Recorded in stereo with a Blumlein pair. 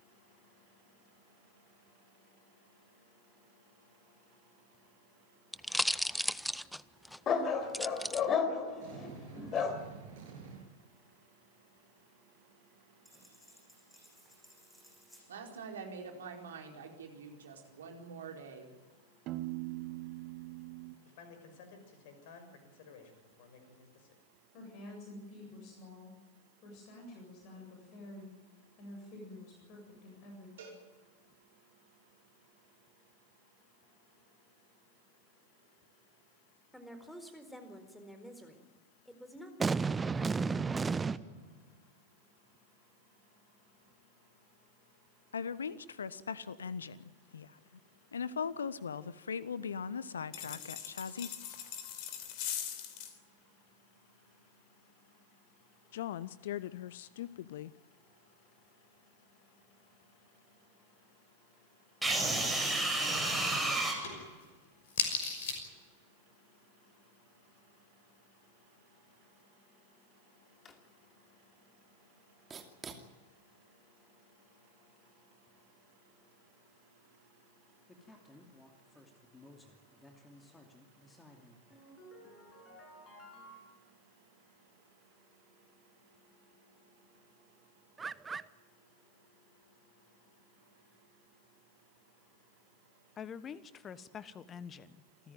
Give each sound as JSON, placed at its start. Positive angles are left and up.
{"t": 5.5, "sound": "a pop", "azimuth_deg": 0, "distance_m": 0.5}
{"t": 7.3, "sound": "a dog barking", "azimuth_deg": 30, "distance_m": 3.0}
{"t": 8.8, "sound": "an explosion", "azimuth_deg": -60, "distance_m": 7.0}
{"t": 13.1, "sound": "a dropped coin", "azimuth_deg": 5, "distance_m": 8.5}
{"t": 15.3, "sound": "a woman speaking", "azimuth_deg": -65, "distance_m": 4.5}
{"t": 19.3, "sound": "a piano", "azimuth_deg": -40, "distance_m": 1.3}
{"t": 21.1, "sound": "a man speaking", "azimuth_deg": 50, "distance_m": 6.0}
{"t": 24.5, "sound": "a woman speaking", "azimuth_deg": 40, "distance_m": 8.0}
{"t": 30.6, "sound": "a cowbell", "azimuth_deg": -60, "distance_m": 5.5}
{"t": 36.7, "sound": "a woman speaking", "azimuth_deg": 5, "distance_m": 4.5}
{"t": 39.6, "sound": "an explosion", "azimuth_deg": -15, "distance_m": 0.8}
{"t": 45.3, "sound": "a woman speaking", "azimuth_deg": 70, "distance_m": 1.1}
{"t": 50.3, "sound": "a dropped coin", "azimuth_deg": 45, "distance_m": 3.0}
{"t": 55.9, "sound": "a woman speaking", "azimuth_deg": 55, "distance_m": 0.6}
{"t": 62.0, "sound": "a scream", "azimuth_deg": -5, "distance_m": 8.5}
{"t": 64.0, "sound": "a crack", "azimuth_deg": 55, "distance_m": 6.0}
{"t": 70.7, "sound": "a drawer", "azimuth_deg": 20, "distance_m": 2.5}
{"t": 72.5, "sound": "writing", "azimuth_deg": -20, "distance_m": 2.5}
{"t": 77.9, "sound": "a man speaking", "azimuth_deg": 10, "distance_m": 3.0}
{"t": 81.7, "sound": "a ringtone", "azimuth_deg": 25, "distance_m": 9.5}
{"t": 88.0, "sound": "a bird", "azimuth_deg": -15, "distance_m": 0.7}
{"t": 93.2, "sound": "a woman speaking", "azimuth_deg": 25, "distance_m": 1.2}